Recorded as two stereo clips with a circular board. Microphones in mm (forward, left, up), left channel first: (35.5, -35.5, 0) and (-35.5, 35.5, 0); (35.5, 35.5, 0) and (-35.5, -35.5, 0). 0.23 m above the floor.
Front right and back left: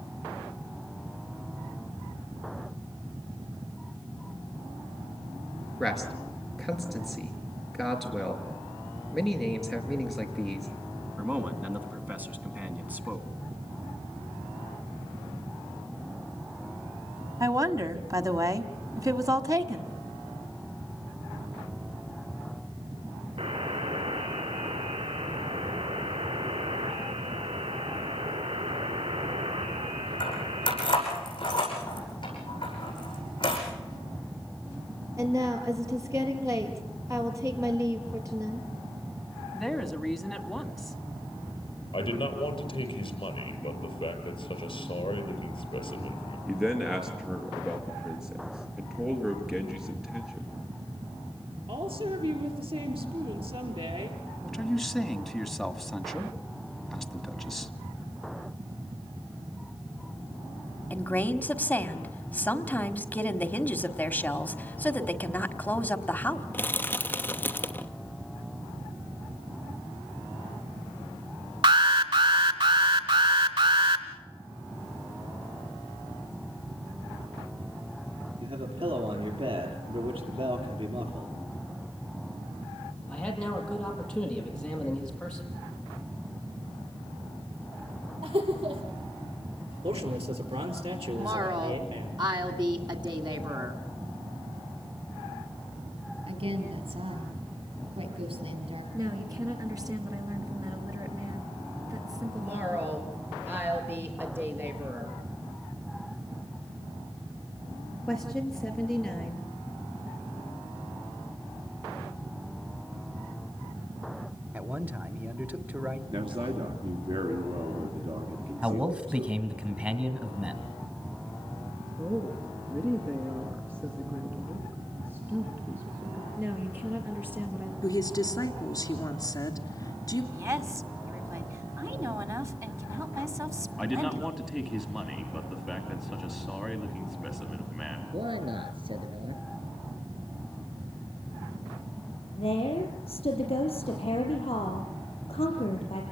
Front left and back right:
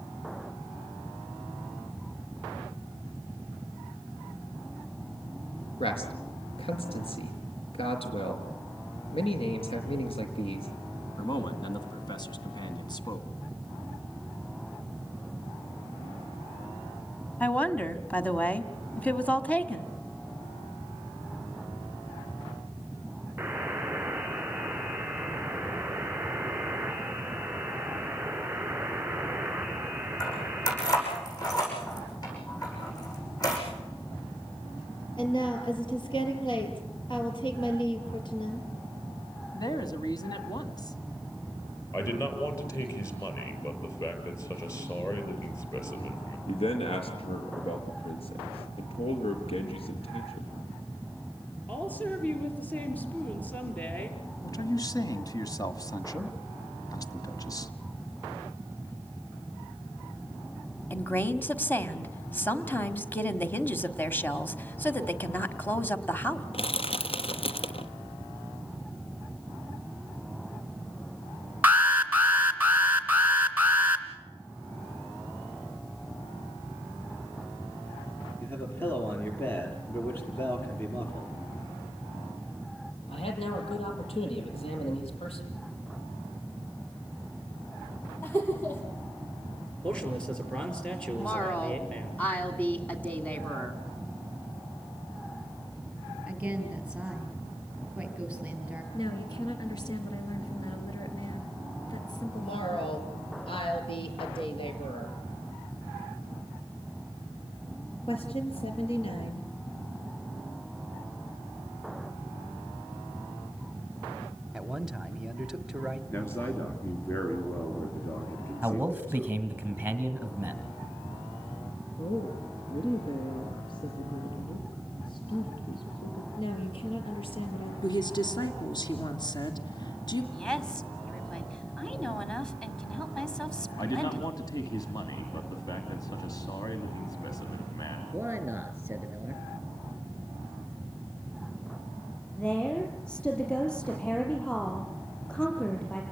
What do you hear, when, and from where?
5.8 s a man speaking: 45° left, 5 m
11.2 s a man speaking: 65° left, 2 m
17.4 s a woman speaking: 110° left, 1.5 m
23.4 s a buzzer: 155° left, 3.5 m
30.2 s keys jangling: 5° right, 10 m
35.2 s a woman speaking: 80° left, 4.5 m
39.5 s a woman speaking: 45° left, 2 m
41.9 s a man speaking: 15° right, 5.5 m
46.5 s a man speaking: 50° left, 4 m
51.7 s a woman speaking: 115° left, 4.5 m
54.4 s a man speaking: 45° left, 1.5 m
60.9 s a woman speaking: 5° left, 1.3 m
66.5 s crushing: 25° left, 1.1 m
71.6 s an alarm: 155° left, 2.0 m
78.4 s a man speaking: 110° left, 6 m
83.1 s a man speaking: 35° left, 6.5 m
88.2 s laughter: 110° left, 6 m
89.8 s a man speaking: 125° left, 4.5 m
91.2 s a woman speaking: 115° left, 2.5 m
96.3 s a woman speaking: 145° left, 4.5 m
98.9 s a woman speaking: 85° left, 4 m
102.4 s a woman speaking: 70° left, 5 m
108.1 s a woman speaking: 40° left, 5 m
114.5 s a man speaking: 150° left, 1.1 m
116.1 s a man speaking: 110° left, 2.5 m
118.6 s a man speaking: 175° right, 1.6 m
122.0 s a woman speaking: 70° left, 3.5 m
126.4 s a woman speaking: 65° left, 5 m
127.8 s a woman speaking: 5° left, 2.5 m
130.3 s a woman speaking: 120° left, 1.7 m
133.8 s a man speaking: 50° left, 1.7 m
138.1 s a man speaking: 155° left, 3.5 m
142.3 s a woman speaking: 35° right, 6.5 m